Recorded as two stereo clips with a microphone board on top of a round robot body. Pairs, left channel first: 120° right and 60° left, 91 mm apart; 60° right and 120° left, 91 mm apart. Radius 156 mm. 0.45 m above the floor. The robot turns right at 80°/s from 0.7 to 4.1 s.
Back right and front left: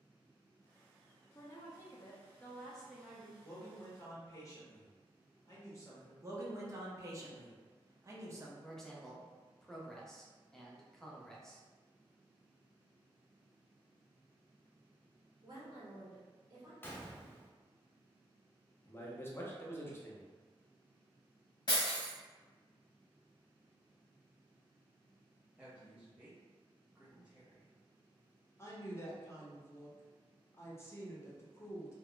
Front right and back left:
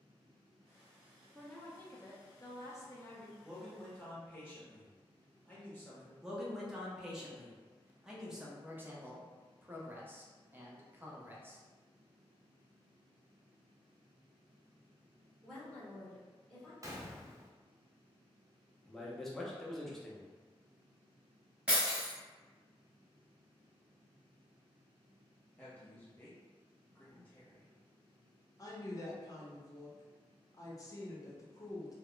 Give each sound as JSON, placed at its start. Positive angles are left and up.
{"t": 1.4, "sound": "a woman speaking", "azimuth_deg": -150, "distance_m": 0.8}
{"t": 3.4, "sound": "a man speaking", "azimuth_deg": -165, "distance_m": 1.3}
{"t": 6.2, "sound": "a man speaking", "azimuth_deg": 40, "distance_m": 0.9}
{"t": 8.6, "sound": "a man speaking", "azimuth_deg": 160, "distance_m": 0.8}
{"t": 15.4, "sound": "a woman speaking", "azimuth_deg": 20, "distance_m": 1.5}
{"t": 16.8, "sound": "a gunshot", "azimuth_deg": 175, "distance_m": 0.6}
{"t": 18.9, "sound": "a man speaking", "azimuth_deg": -140, "distance_m": 0.8}
{"t": 21.7, "sound": "breaking glass", "azimuth_deg": -160, "distance_m": 0.7}
{"t": 25.6, "sound": "a woman speaking", "azimuth_deg": -5, "distance_m": 0.9}
{"t": 28.6, "sound": "a woman speaking", "azimuth_deg": -75, "distance_m": 0.9}